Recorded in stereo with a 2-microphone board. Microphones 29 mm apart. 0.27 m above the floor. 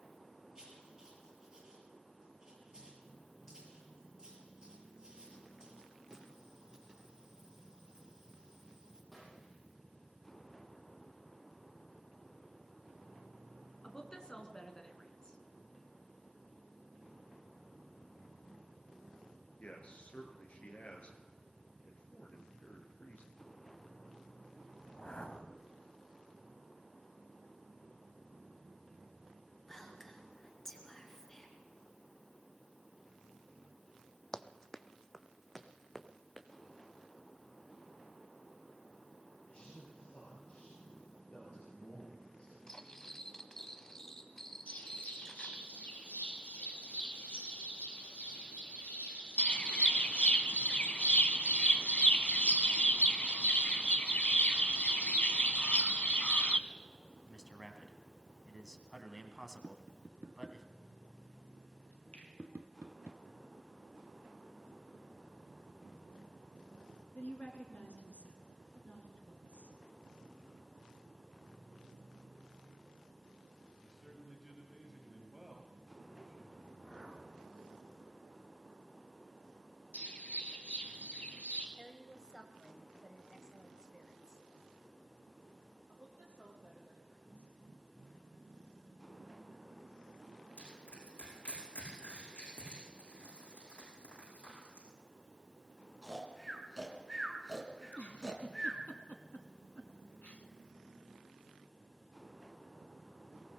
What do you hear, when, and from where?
0.6 s writing: 30° right (ahead or behind), 7.5 m
6.1 s a running tap: 20° right (ahead or behind), 4 m
9.1 s a squeak: 5° right (ahead or behind), 8.5 m
13.8 s a woman speaking: 20° left (ahead or behind), 2.5 m
19.6 s a man speaking: 50° left (ahead or behind), 3.5 m
24.8 s a whoosh: 35° left (ahead or behind), 1.4 m
29.7 s whispering: 20° left (ahead or behind), 4 m
34.3 s running footsteps: 30° left (ahead or behind), 0.8 m; by 36.5 s 5° left (ahead or behind), 1.8 m
39.5 s a man speaking: 40° left (ahead or behind), 5.5 m
42.7 s cutlery clinking: 25° left (ahead or behind), 0.9 m
44.7 s a bird: 75° left (ahead or behind), 3.5 m
49.4 s a bird: 60° left (ahead or behind), 0.8 m
57.3 s a man speaking: 10° left (ahead or behind), 2 m
59.6 s tapping: 80° right, 0.7 m
62.1 s a finger snap: 55° left (ahead or behind), 5 m
67.1 s a woman speaking: 70° left (ahead or behind), 4 m
73.8 s a man speaking: 25° right (ahead or behind), 1.8 m
76.7 s a whoosh: 30° right (ahead or behind), 8.5 m
79.9 s a bird: 60° left (ahead or behind), 1.5 m
81.8 s a woman speaking: 30° right (ahead or behind), 1.2 m
85.9 s a woman speaking: 70° right (ahead or behind), 7.5 m
90.6 s crushing: 65° left (ahead or behind), 10 m
96.0 s snoring: 10° right (ahead or behind), 3 m
97.8 s a giggle: 70° left (ahead or behind), 1.0 m